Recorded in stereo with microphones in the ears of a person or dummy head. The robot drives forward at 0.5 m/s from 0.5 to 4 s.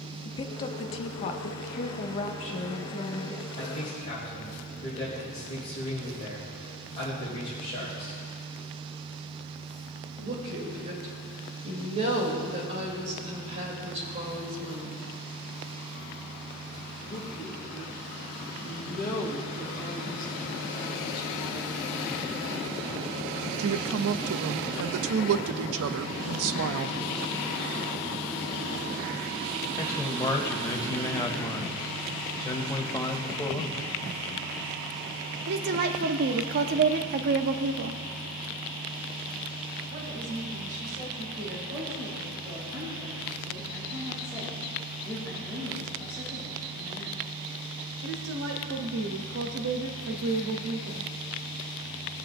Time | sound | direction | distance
0.2 | a woman speaking | 30° left (ahead or behind) | 0.8 m
3.6 | a man speaking | 40° left (ahead or behind) | 2.5 m
10.2 | a woman speaking | 35° right (ahead or behind) | 3 m
17.0 | a woman speaking | 50° left (ahead or behind) | 2.5 m
23.6 | a woman speaking | 65° right (ahead or behind) | 0.5 m
29.8 | a man speaking | 20° left (ahead or behind) | 1.3 m
35.5 | a woman speaking | 55° right (ahead or behind) | 0.7 m
39.9 | a woman speaking | 40° right (ahead or behind) | 4 m
41.4 | a woman speaking | 15° right (ahead or behind) | 2.5 m
48.0 | a woman speaking | 75° right (ahead or behind) | 1.0 m